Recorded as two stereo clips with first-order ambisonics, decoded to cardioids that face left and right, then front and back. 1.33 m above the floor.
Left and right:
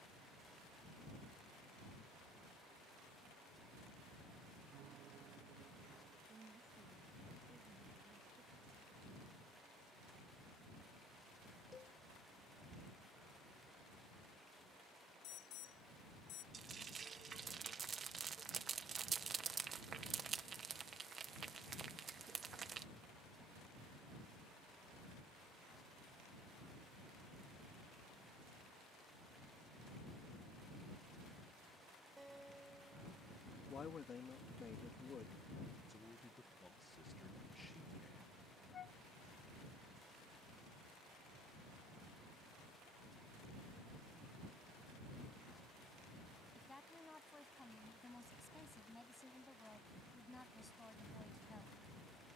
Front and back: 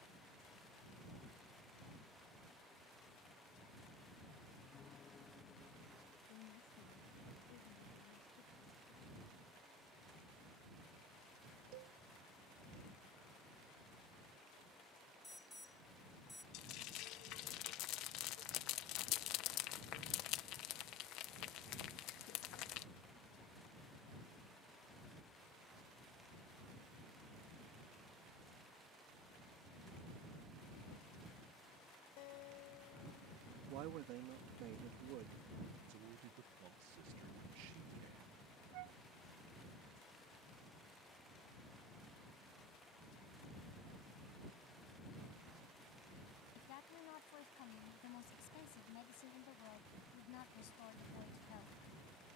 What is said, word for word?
Why were they not made of wood? So ordered the plump sister when she came. If that were not forthcoming, the most expensive medicine in the world would not restore the boy to health.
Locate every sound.
4.7 s a piano: 60° right
6.3 s a woman speaking: 20° right
11.7 s a cowbell: 165° left
15.2 s an alarm: 90° left
16.5 s frying: 25° right
32.2 s a guitar: 5° right
33.7 s a man speaking: 160° left
35.9 s a man speaking: 170° left
38.7 s a flute: 150° left
46.5 s a woman speaking: 5° left